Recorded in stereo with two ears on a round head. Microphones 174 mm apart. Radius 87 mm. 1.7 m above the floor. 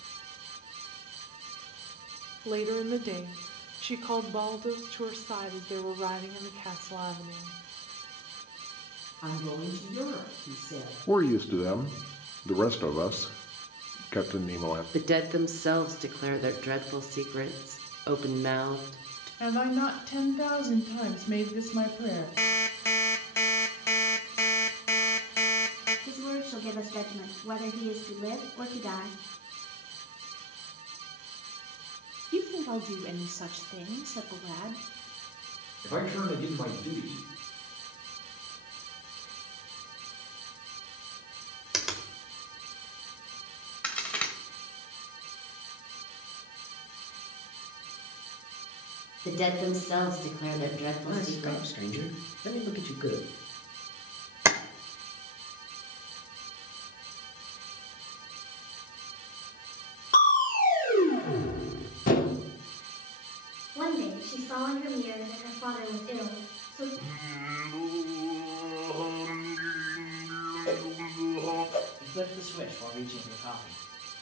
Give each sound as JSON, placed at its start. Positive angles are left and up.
{"t": 2.5, "sound": "a woman speaking", "side_deg": -30, "distance_m": 0.7}
{"t": 9.2, "sound": "a woman speaking", "side_deg": 10, "distance_m": 3.5}
{"t": 11.1, "sound": "a man speaking", "side_deg": 10, "distance_m": 0.6}
{"t": 14.9, "sound": "a woman speaking", "side_deg": -55, "distance_m": 0.9}
{"t": 19.4, "sound": "a woman speaking", "side_deg": 50, "distance_m": 1.2}
{"t": 22.4, "sound": "an alarm clock", "side_deg": 15, "distance_m": 0.8}
{"t": 26.1, "sound": "a woman speaking", "side_deg": 10, "distance_m": 2.5}
{"t": 32.3, "sound": "a woman speaking", "side_deg": -35, "distance_m": 0.8}
{"t": 35.8, "sound": "a man speaking", "side_deg": 10, "distance_m": 6.0}
{"t": 41.7, "sound": "a finger snap", "side_deg": 0, "distance_m": 1.6}
{"t": 43.8, "sound": "a crack", "side_deg": 10, "distance_m": 1.4}
{"t": 49.2, "sound": "a woman speaking", "side_deg": 35, "distance_m": 3.5}
{"t": 51.0, "sound": "a man speaking", "side_deg": 60, "distance_m": 1.6}
{"t": 54.5, "sound": "tapping", "side_deg": -15, "distance_m": 0.7}
{"t": 60.1, "sound": "crushing", "side_deg": 50, "distance_m": 1.0}
{"t": 63.8, "sound": "a woman speaking", "side_deg": 10, "distance_m": 7.0}
{"t": 67.0, "sound": "singing", "side_deg": -10, "distance_m": 1.2}
{"t": 70.7, "sound": "a whoosh", "side_deg": 35, "distance_m": 1.5}
{"t": 72.0, "sound": "a man speaking", "side_deg": 10, "distance_m": 5.0}